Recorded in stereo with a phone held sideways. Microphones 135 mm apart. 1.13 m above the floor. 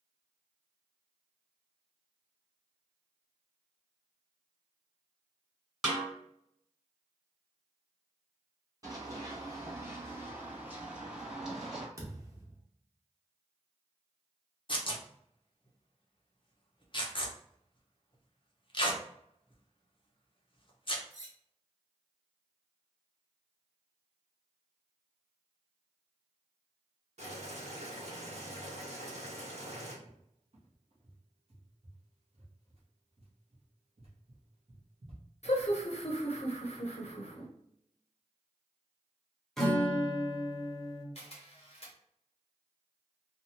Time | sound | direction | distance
5.8 | a snare drum | 5° right (ahead or behind) | 1.7 m
8.8 | running footsteps | 30° right (ahead or behind) | 1.4 m
12.0 | a thud | 25° right (ahead or behind) | 0.9 m
14.7 | tearing paper | 40° left (ahead or behind) | 0.6 m
21.1 | cutlery clinking | 70° right (ahead or behind) | 1.3 m
27.2 | boiling | 60° right (ahead or behind) | 1.3 m
30.1 | a cupboard door | 55° right (ahead or behind) | 0.9 m
35.4 | laughter | 55° left (ahead or behind) | 0.5 m
39.6 | a guitar | 5° left (ahead or behind) | 0.8 m
41.1 | a camera shutter | 50° left (ahead or behind) | 0.8 m